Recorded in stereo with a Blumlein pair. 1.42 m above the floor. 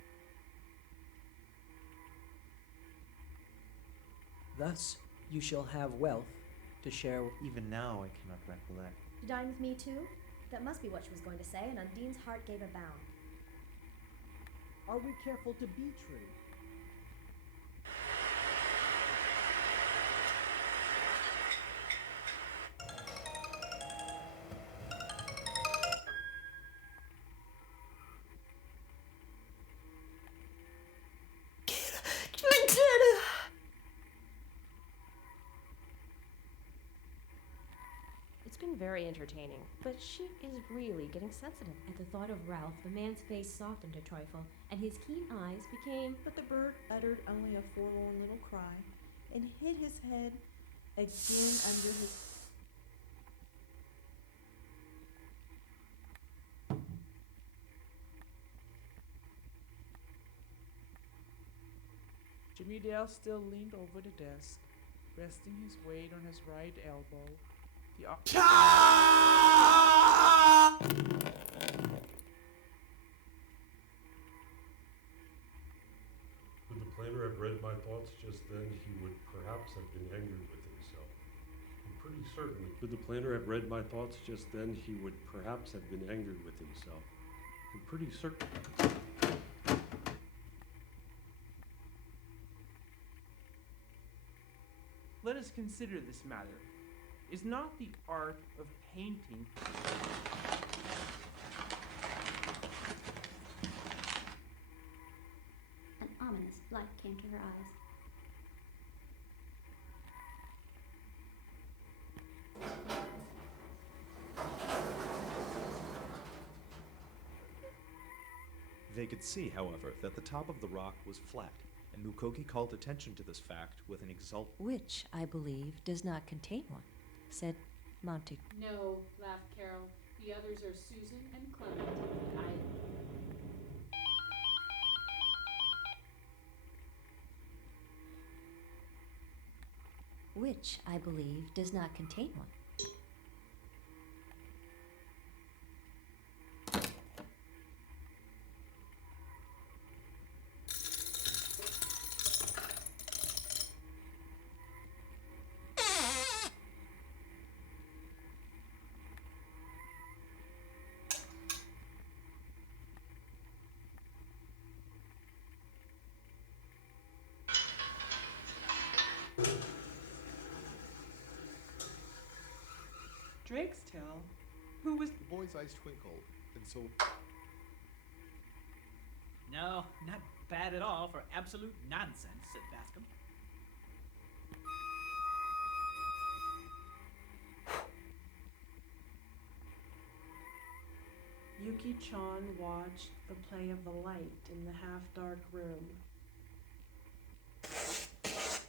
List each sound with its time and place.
4.5 s a man speaking: 40° left, 1.0 m
7.4 s a man speaking: 30° right, 1.5 m
9.2 s a woman speaking: 40° right, 1.2 m
14.9 s a man speaking: 55° left, 0.7 m
17.9 s frying: 65° right, 0.9 m
22.8 s a ringtone: 5° left, 3 m
26.1 s a piano: 65° right, 4 m
31.7 s a sneeze: 20° left, 0.7 m
38.5 s a woman speaking: 30° left, 1.2 m
41.9 s a woman speaking: 35° right, 1.3 m
46.2 s a woman speaking: 70° left, 0.9 m
51.1 s a whoosh: 70° right, 2.5 m
56.7 s a cupboard door: 40° right, 0.6 m
62.6 s a woman speaking: 40° left, 1.0 m
68.3 s a scream: 50° right, 1.8 m
70.8 s dripping: 40° left, 0.6 m
76.7 s a man speaking: 30° right, 4 m
82.8 s a man speaking: straight ahead, 2 m
88.4 s a rattle: 35° left, 0.9 m
95.2 s a man speaking: 25° right, 1.8 m
99.6 s crumpling: 30° right, 1.7 m
106.0 s a woman speaking: 65° left, 1.8 m
112.5 s a sliding door: 20° right, 1.0 m
118.9 s a man speaking: 25° right, 0.9 m
124.6 s a woman speaking: straight ahead, 0.8 m
128.5 s a woman speaking: 40° right, 4.5 m
131.6 s an explosion: 40° right, 3.5 m
133.9 s a ringtone: 55° left, 0.9 m
140.3 s a woman speaking: 45° right, 1.0 m
142.8 s a cowbell: 70° right, 0.8 m
146.7 s tearing paper: 5° left, 1.5 m
150.7 s a dropped coin: 45° left, 2.5 m
155.8 s a cupboard door: 25° left, 0.6 m
161.1 s a buzzer: 60° right, 4.5 m
167.5 s a chime: 70° right, 1.5 m
169.4 s a drill: 70° left, 2.5 m
173.4 s a woman speaking: 20° right, 3 m
175.2 s a man speaking: 40° left, 1.1 m
177.0 s a clap: 60° right, 3.5 m
179.5 s a man speaking: 40° right, 1.4 m
184.7 s a flute: 5° right, 1.5 m
187.7 s breathing: 40° left, 0.9 m
191.6 s a woman speaking: 35° right, 3 m
197.6 s writing: 5° right, 2.0 m